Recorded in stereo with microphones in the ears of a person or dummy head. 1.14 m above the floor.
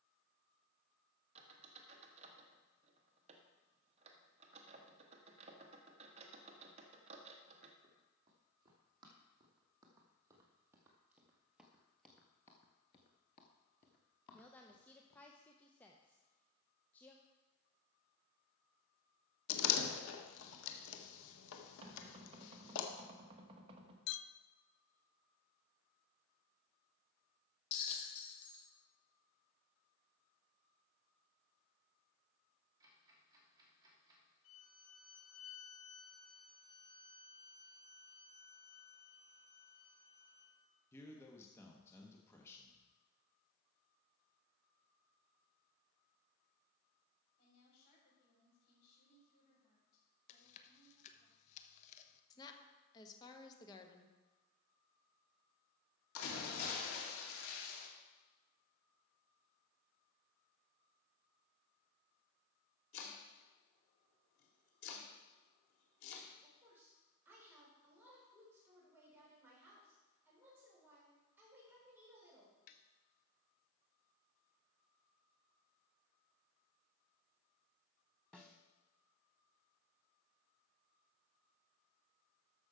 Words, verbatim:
Mailed on receipt of price, fifty cents. Geo. Here there was doubt and depression. And now sharper feelings came shooting through her heart. There was only one question. Snap, as far as the garden. Of course, I have a lot of food stored away down in my house, and once in a while, I wake up and eat a little.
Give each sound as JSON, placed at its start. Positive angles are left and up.
{"t": 1.4, "sound": "a squeak", "side_deg": -35, "distance_m": 1.2}
{"t": 7.8, "sound": "running footsteps", "side_deg": -30, "distance_m": 4.0}
{"t": 14.3, "sound": "a woman speaking", "side_deg": 10, "distance_m": 0.7}
{"t": 19.5, "sound": "a door slam", "side_deg": 75, "distance_m": 1.5}
{"t": 21.8, "sound": "knocking", "side_deg": -30, "distance_m": 1.3}
{"t": 24.1, "sound": "a clink", "side_deg": 70, "distance_m": 0.7}
{"t": 27.7, "sound": "a bell", "side_deg": 35, "distance_m": 1.8}
{"t": 32.8, "sound": "ticking", "side_deg": -20, "distance_m": 3.0}
{"t": 34.4, "sound": "a violin", "side_deg": 85, "distance_m": 5.0}
{"t": 40.9, "sound": "a man speaking", "side_deg": 15, "distance_m": 1.2}
{"t": 47.4, "sound": "a woman speaking", "side_deg": 65, "distance_m": 5.0}
{"t": 50.3, "sound": "chewing", "side_deg": 40, "distance_m": 1.1}
{"t": 52.3, "sound": "a woman speaking", "side_deg": 20, "distance_m": 1.3}
{"t": 56.1, "sound": "a splash", "side_deg": 80, "distance_m": 2.5}
{"t": 62.9, "sound": "chopping", "side_deg": 65, "distance_m": 2.0}
{"t": 66.4, "sound": "a woman speaking", "side_deg": -15, "distance_m": 5.0}
{"t": 72.7, "sound": "tapping", "side_deg": 35, "distance_m": 0.6}
{"t": 78.3, "sound": "a snare drum", "side_deg": 5, "distance_m": 1.0}